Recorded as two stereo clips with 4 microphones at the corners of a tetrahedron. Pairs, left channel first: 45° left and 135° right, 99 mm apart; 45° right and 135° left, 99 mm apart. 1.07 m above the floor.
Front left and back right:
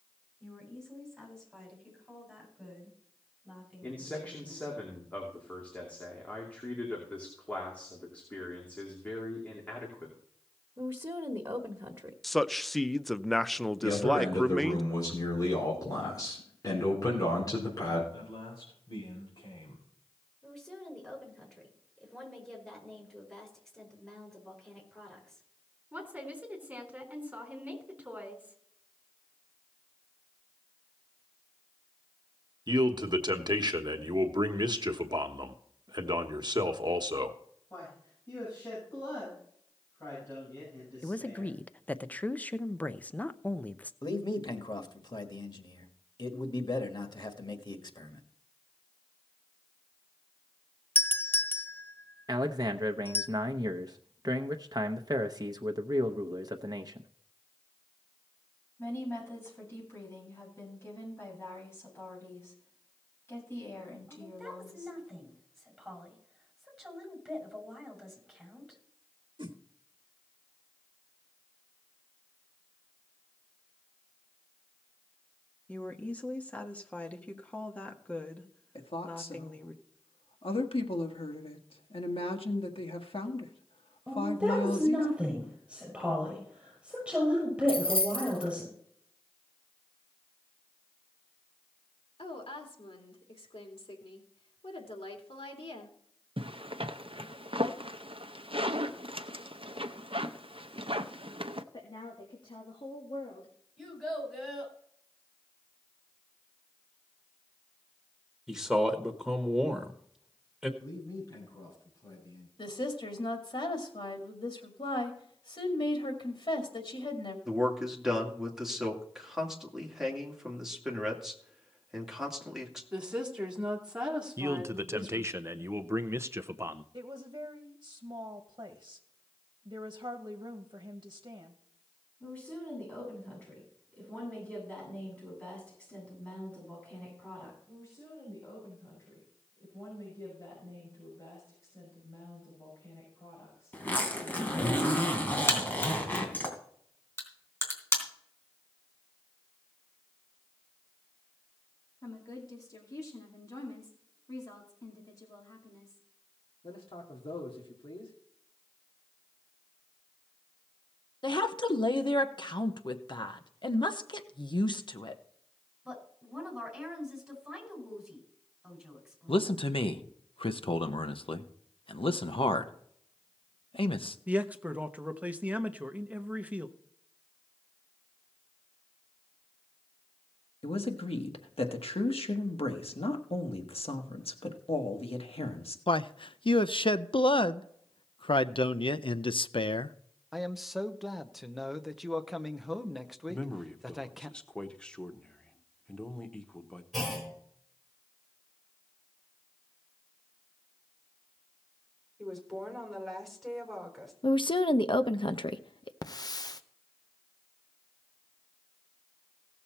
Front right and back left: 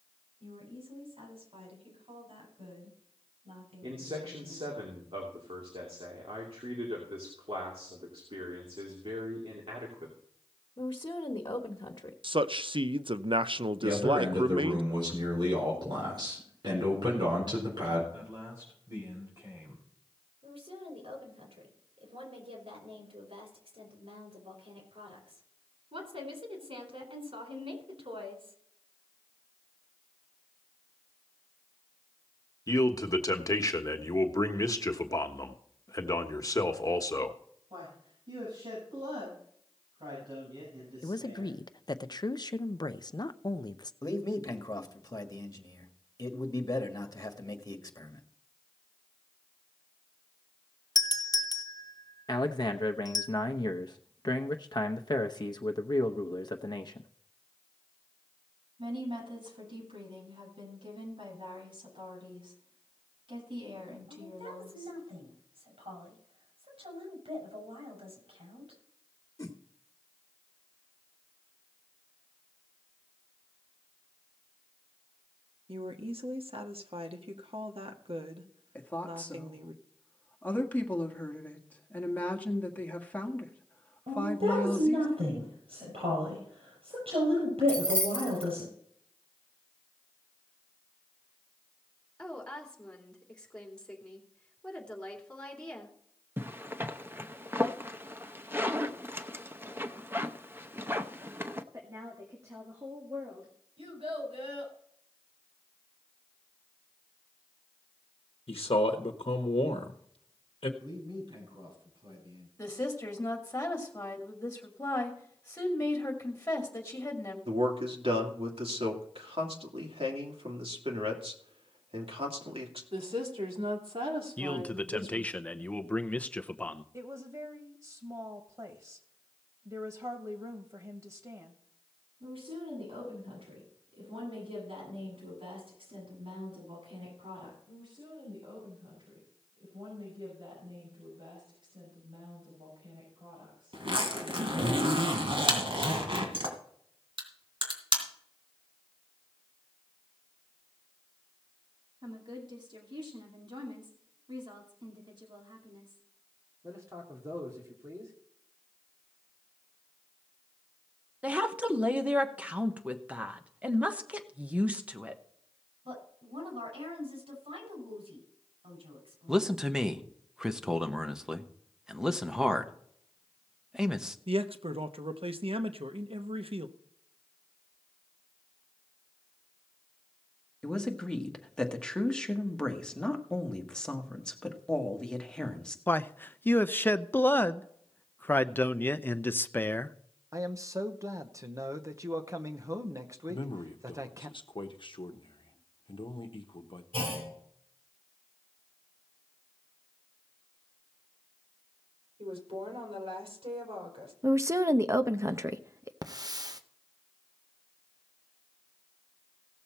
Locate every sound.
0.4 s a woman speaking: 130° left, 6.5 m; by 4.8 s 135° left, 9 m
3.8 s a man speaking: 120° left, 2.5 m
10.8 s a woman speaking: 80° right, 1.3 m
12.2 s a man speaking: 135° left, 0.5 m
13.8 s a man speaking: 95° left, 4 m
18.1 s a man speaking: 80° left, 3.5 m
20.4 s a woman speaking: 130° left, 5.5 m
25.9 s a woman speaking: 150° left, 3.5 m
32.7 s a man speaking: 95° right, 1.2 m
37.7 s a man speaking: 110° left, 8 m
41.0 s a man speaking: 25° right, 0.6 m
44.0 s a man speaking: 5° left, 1.5 m
51.0 s a doorbell: 15° right, 0.7 m
52.3 s a man speaking: 85° right, 0.7 m
58.8 s a woman speaking: 110° left, 8.5 m
64.1 s a woman speaking: 135° left, 7 m
69.4 s a whoosh: 100° right, 1.2 m
75.7 s a woman speaking: 120° left, 1.4 m
78.8 s a woman speaking: 30° left, 1.6 m
84.1 s a woman speaking: 145° left, 6.5 m
87.7 s keys jangling: 35° left, 4.5 m
92.2 s a woman speaking: 35° left, 2.5 m
96.4 s a zipper: 160° right, 0.6 m
101.7 s a woman speaking: 75° left, 2 m
103.8 s a child speaking: 135° left, 6.5 m
108.5 s a man speaking: 50° right, 1.0 m
110.8 s a man speaking: 100° left, 6.5 m
112.6 s a woman speaking: 20° left, 2.5 m
117.5 s a man speaking: 140° left, 2.5 m
122.9 s a woman speaking: 145° left, 2 m
124.4 s a man speaking: 105° right, 0.6 m
126.9 s a woman speaking: straight behind, 1.6 m
132.2 s a woman speaking: 120° left, 8 m
137.7 s a woman speaking: 105° left, 6 m
143.7 s a zipper: 115° left, 2.5 m
145.5 s a crack: 110° left, 3 m
152.0 s a woman speaking: 100° left, 2.5 m
156.6 s a man speaking: 75° left, 2 m
161.2 s a woman speaking: 65° left, 1.1 m
165.8 s a woman speaking: 140° left, 6 m
169.3 s a man speaking: 50° left, 1.0 m
174.3 s a man speaking: 150° left, 0.8 m
180.6 s a man speaking: 35° left, 1.4 m
185.9 s a man speaking: 20° left, 0.5 m
190.3 s a man speaking: 140° left, 0.8 m
193.3 s a man speaking: 35° right, 1.0 m
196.9 s a clunk: 135° left, 5 m
202.2 s a woman speaking: 135° left, 4.5 m
204.2 s a woman speaking: 75° left, 0.7 m
206.0 s a hiss: 90° left, 0.7 m